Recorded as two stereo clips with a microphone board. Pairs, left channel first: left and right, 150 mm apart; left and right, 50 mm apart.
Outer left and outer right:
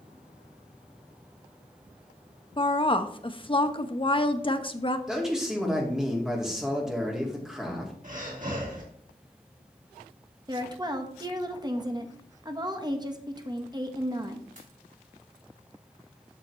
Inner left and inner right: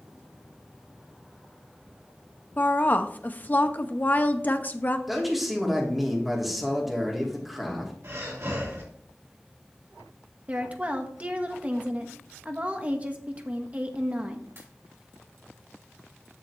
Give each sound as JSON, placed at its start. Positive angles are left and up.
{"t": 2.6, "sound": "a woman speaking", "side_deg": 35, "distance_m": 0.7}
{"t": 5.1, "sound": "a man speaking", "side_deg": -5, "distance_m": 1.8}
{"t": 8.0, "sound": "breathing", "side_deg": -60, "distance_m": 2.0}
{"t": 10.5, "sound": "a woman speaking", "side_deg": -25, "distance_m": 0.9}
{"t": 14.6, "sound": "a pop", "side_deg": -50, "distance_m": 4.0}